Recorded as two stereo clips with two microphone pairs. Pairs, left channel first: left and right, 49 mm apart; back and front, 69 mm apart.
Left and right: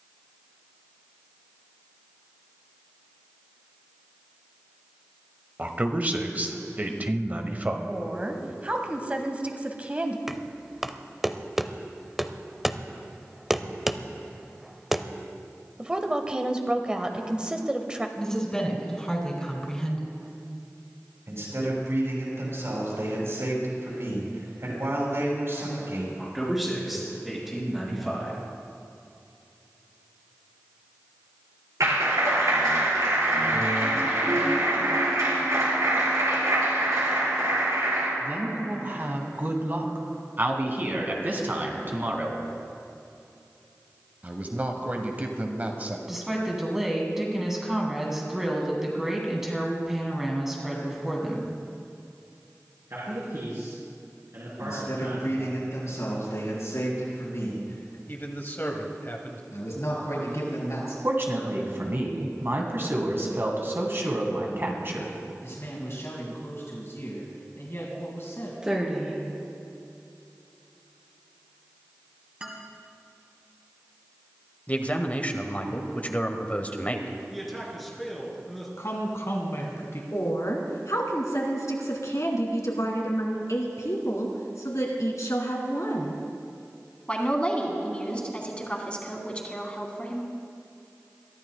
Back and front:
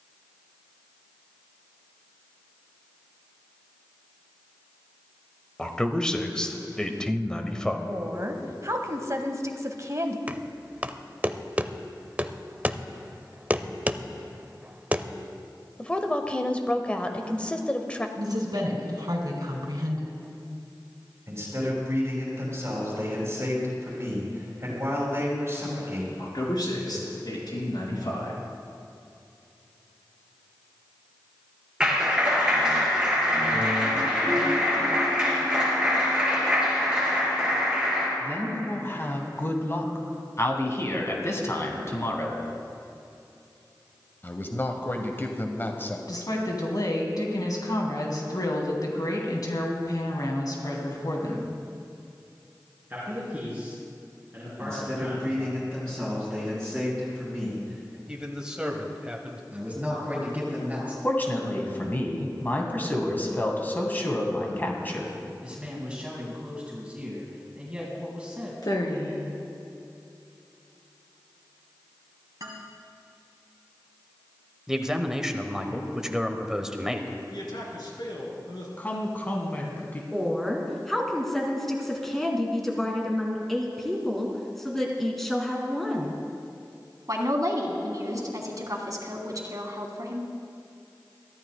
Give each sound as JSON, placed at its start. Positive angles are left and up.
{"t": 5.6, "sound": "a man speaking", "azimuth_deg": -115, "distance_m": 1.2}
{"t": 7.9, "sound": "a woman speaking", "azimuth_deg": -30, "distance_m": 1.4}
{"t": 10.3, "sound": "knocking", "azimuth_deg": 0, "distance_m": 0.6}
{"t": 15.8, "sound": "a woman speaking", "azimuth_deg": -140, "distance_m": 1.0}
{"t": 18.2, "sound": "a woman speaking", "azimuth_deg": 15, "distance_m": 2.5}
{"t": 21.3, "sound": "a man speaking", "azimuth_deg": -55, "distance_m": 6.0}
{"t": 26.2, "sound": "a man speaking", "azimuth_deg": -175, "distance_m": 5.0}
{"t": 31.8, "sound": "a clap", "azimuth_deg": -80, "distance_m": 4.0}
{"t": 38.2, "sound": "a woman speaking", "azimuth_deg": -135, "distance_m": 1.8}
{"t": 40.4, "sound": "a man speaking", "azimuth_deg": -140, "distance_m": 2.0}
{"t": 44.2, "sound": "a man speaking", "azimuth_deg": -140, "distance_m": 1.2}
{"t": 46.1, "sound": "a woman speaking", "azimuth_deg": -175, "distance_m": 2.5}
{"t": 52.9, "sound": "a man speaking", "azimuth_deg": -70, "distance_m": 4.5}
{"t": 54.6, "sound": "a man speaking", "azimuth_deg": 95, "distance_m": 4.5}
{"t": 58.1, "sound": "a man speaking", "azimuth_deg": 70, "distance_m": 1.4}
{"t": 59.5, "sound": "a man speaking", "azimuth_deg": 70, "distance_m": 4.5}
{"t": 61.0, "sound": "a man speaking", "azimuth_deg": -125, "distance_m": 2.5}
{"t": 65.4, "sound": "a man speaking", "azimuth_deg": 70, "distance_m": 3.0}
{"t": 68.6, "sound": "a woman speaking", "azimuth_deg": -165, "distance_m": 4.0}
{"t": 72.4, "sound": "a man speaking", "azimuth_deg": -20, "distance_m": 2.0}
{"t": 74.7, "sound": "a man speaking", "azimuth_deg": 75, "distance_m": 1.1}
{"t": 77.3, "sound": "a man speaking", "azimuth_deg": 180, "distance_m": 4.0}
{"t": 78.8, "sound": "a woman speaking", "azimuth_deg": 115, "distance_m": 2.0}
{"t": 80.1, "sound": "a woman speaking", "azimuth_deg": 90, "distance_m": 2.5}
{"t": 87.1, "sound": "a woman speaking", "azimuth_deg": 25, "distance_m": 2.5}